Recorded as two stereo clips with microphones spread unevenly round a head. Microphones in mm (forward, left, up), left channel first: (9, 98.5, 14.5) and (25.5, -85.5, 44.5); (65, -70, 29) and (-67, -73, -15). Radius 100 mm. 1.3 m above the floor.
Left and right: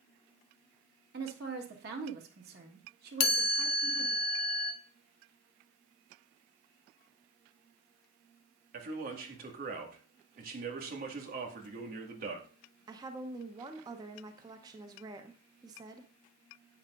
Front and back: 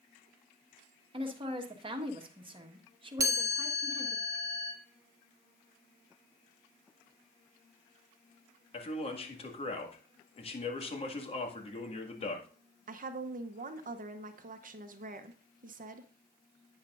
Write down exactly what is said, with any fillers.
And as far as the family was concerned, she would have been quite contented. After lunch, he took her out, and she never so much as offered to go near the duck. I have only one other in my collection as rare, he said.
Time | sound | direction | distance
1.1 | a woman speaking | 125° right | 1.5 m
3.2 | a chime | 95° left | 1.5 m
8.7 | a man speaking | 40° right | 1.9 m
12.9 | a woman speaking | 155° right | 0.8 m